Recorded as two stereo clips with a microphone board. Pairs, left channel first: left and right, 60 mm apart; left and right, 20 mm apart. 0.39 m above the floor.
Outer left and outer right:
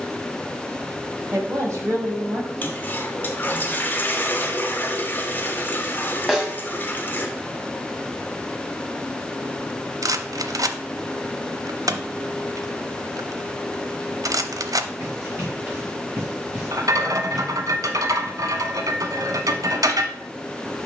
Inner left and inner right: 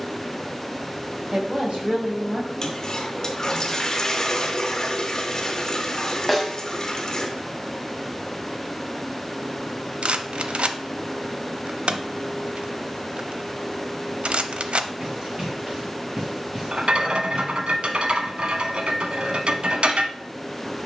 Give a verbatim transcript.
It was really remarkable.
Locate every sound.
1.3 s a woman speaking: 60° right (ahead or behind), 2 m
2.6 s a toilet flushing: 30° left (ahead or behind), 1.1 m
6.3 s a snare drum: 5° right (ahead or behind), 1.3 m
10.0 s a rattle: 80° right, 0.5 m
15.0 s running footsteps: 55° right (ahead or behind), 4 m; by 17.5 s 20° right (ahead or behind), 2.5 m
16.7 s a rattle: 80° right, 0.7 m